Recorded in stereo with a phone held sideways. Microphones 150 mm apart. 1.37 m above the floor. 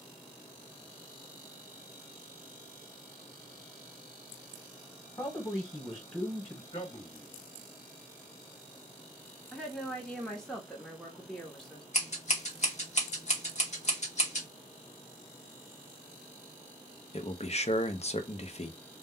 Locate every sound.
5.2 s a man speaking: 20° left (ahead or behind), 1.0 m
6.7 s a man speaking: 35° left (ahead or behind), 1.2 m
9.5 s a woman speaking: 5° left (ahead or behind), 0.9 m
11.9 s scissors: 50° left (ahead or behind), 1.1 m
17.1 s a man speaking: 45° left (ahead or behind), 0.5 m